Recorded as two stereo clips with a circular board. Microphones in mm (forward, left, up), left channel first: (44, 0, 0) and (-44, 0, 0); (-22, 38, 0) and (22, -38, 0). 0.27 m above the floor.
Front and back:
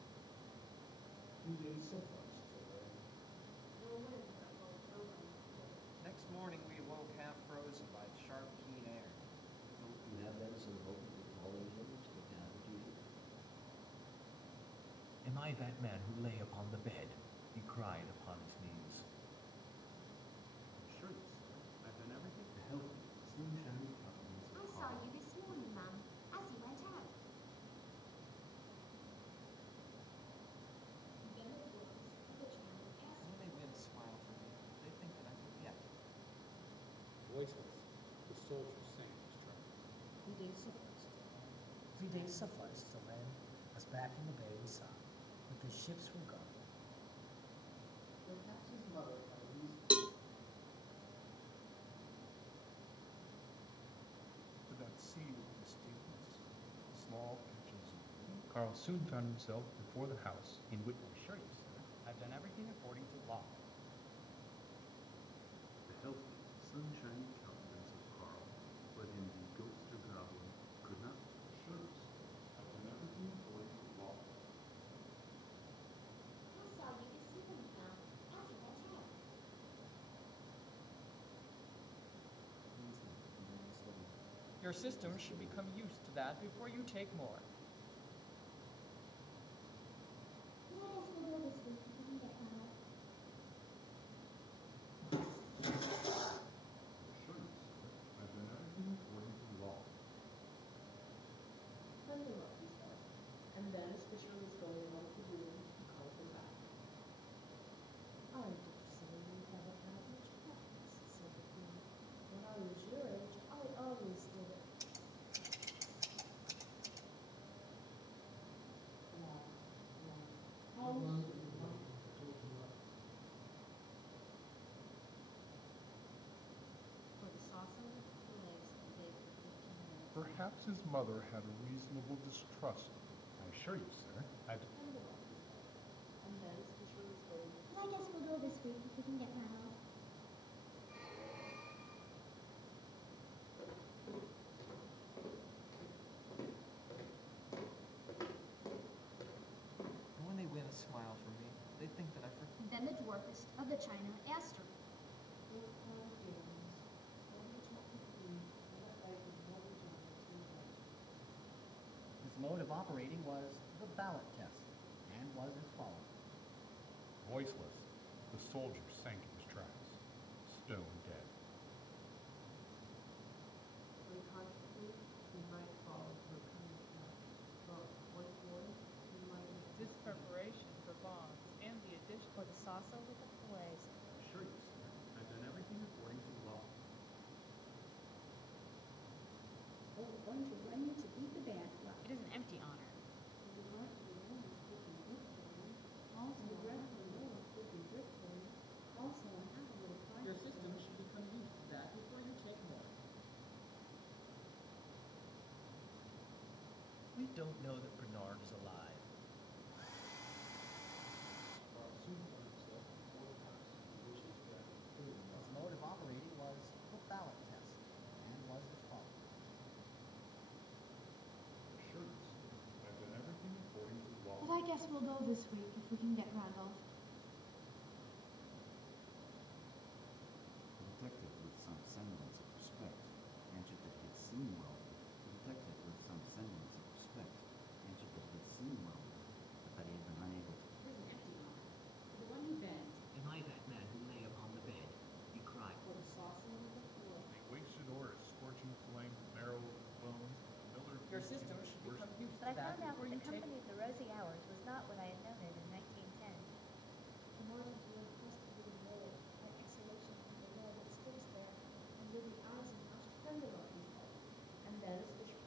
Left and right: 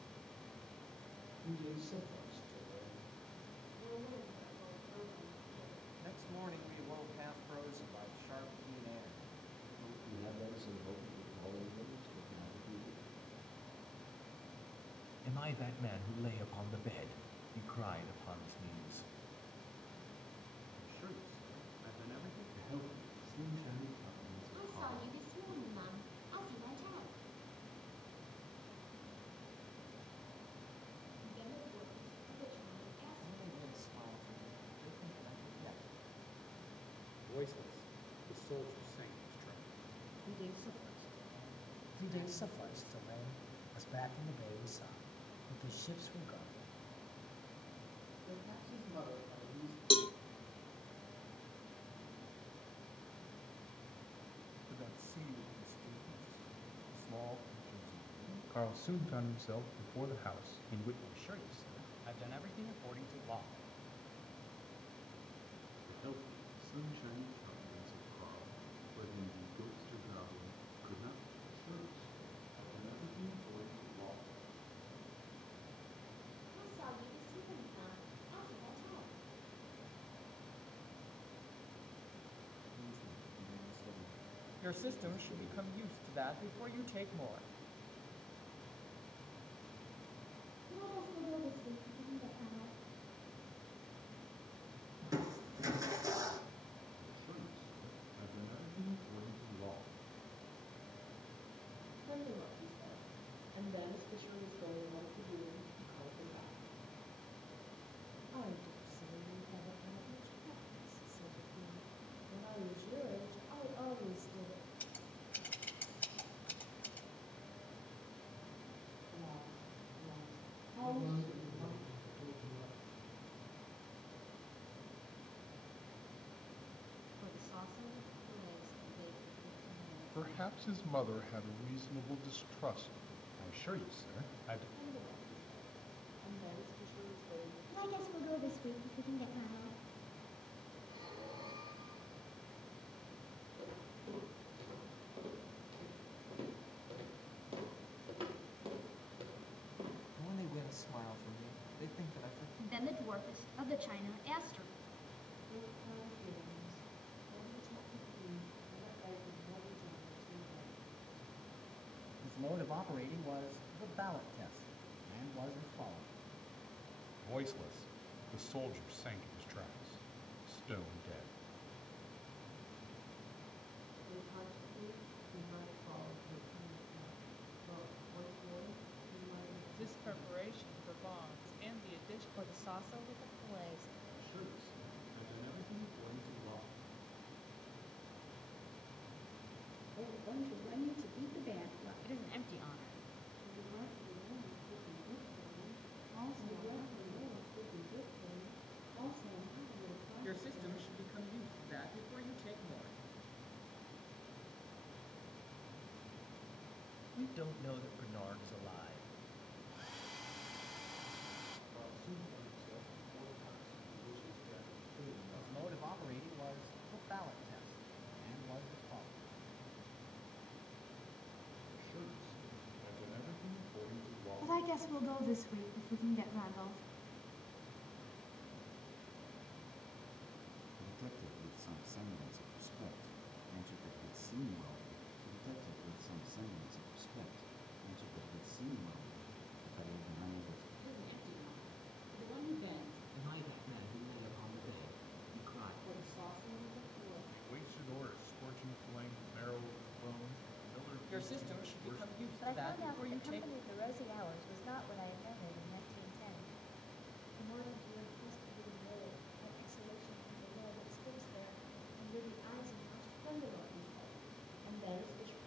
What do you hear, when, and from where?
1.4 s a man speaking: 65° right, 8.5 m
3.5 s a woman speaking: 110° right, 9.5 m
6.0 s a man speaking: 100° right, 1.9 m
10.1 s a man speaking: 100° right, 5.5 m
15.2 s a man speaking: 145° left, 1.6 m
20.7 s a man speaking: 120° right, 3 m
22.6 s a man speaking: 40° right, 2 m
24.5 s a woman speaking: 50° right, 3 m
31.2 s a woman speaking: 10° left, 6.5 m
33.2 s a man speaking: 90° right, 1.7 m
37.2 s a man speaking: 170° left, 3.5 m
40.3 s a man speaking: 15° left, 2.5 m
42.0 s a man speaking: 150° left, 1.9 m
48.3 s a man speaking: 45° right, 6 m
49.9 s a cowbell: 105° left, 0.6 m
54.7 s a man speaking: 95° right, 1.2 m
58.5 s a man speaking: 100° left, 1.1 m
61.0 s a man speaking: 135° right, 1.1 m
65.9 s a man speaking: 50° right, 3 m
71.4 s a man speaking: 100° right, 9 m
76.5 s a woman speaking: 20° right, 8 m
82.8 s a man speaking: 125° right, 5.5 m
84.6 s a woman speaking: 95° right, 1.2 m
90.7 s a woman speaking: 10° left, 8.5 m
95.0 s crushing: 10° right, 3 m
97.0 s a man speaking: 45° right, 3 m
102.1 s a woman speaking: 35° right, 5 m
108.3 s a woman speaking: 115° right, 6 m
114.8 s scissors: straight behind, 1.5 m
119.1 s a woman speaking: 10° right, 10 m
120.8 s a man speaking: 120° right, 3.5 m
127.2 s a woman speaking: 30° right, 3 m
130.2 s a man speaking: 175° right, 1.0 m
133.4 s a man speaking: 50° left, 1.5 m
134.8 s a woman speaking: 115° right, 6.5 m
137.7 s a woman speaking: 165° left, 4 m
140.9 s a squeak: 100° right, 3 m
143.6 s footsteps: 55° right, 9.5 m; by 150.0 s 45° right, 4.5 m
150.2 s a man speaking: 75° left, 1.4 m
152.6 s a woman speaking: 135° right, 1.9 m
155.5 s a woman speaking: 15° right, 10 m
162.2 s a man speaking: 110° right, 1.4 m
167.2 s a man speaking: 130° right, 1.1 m
174.1 s a woman speaking: 60° right, 3.5 m
179.8 s a woman speaking: 25° left, 1.3 m
182.4 s a woman speaking: 5° left, 1.0 m
184.1 s a man speaking: 65° right, 4 m
190.0 s a woman speaking: 130° right, 5 m
192.0 s a woman speaking: 70° left, 1.3 m
193.5 s a woman speaking: 10° right, 2.5 m
196.4 s a woman speaking: 60° right, 5 m
200.2 s a woman speaking: 25° left, 4 m
207.2 s a man speaking: 65° left, 1.2 m
209.7 s a hair dryer: 30° left, 1.6 m
211.7 s a man speaking: 20° right, 6 m
215.3 s a man speaking: 5° left, 1.4 m
221.6 s a man speaking: 115° right, 5 m
224.4 s a woman speaking: 175° left, 1.7 m
230.8 s a man speaking: 115° right, 2 m
235.2 s a man speaking: 70° right, 3 m
240.8 s a woman speaking: 50° right, 5 m
243.1 s a man speaking: 105° right, 3 m
245.8 s a woman speaking: 25° right, 4.5 m
247.3 s a man speaking: 145° left, 1.7 m
251.1 s a woman speaking: 20° left, 1.6 m
252.4 s a woman speaking: 125° left, 1.5 m
257.4 s a woman speaking: 160° left, 4 m
263.2 s a woman speaking: 60° right, 6 m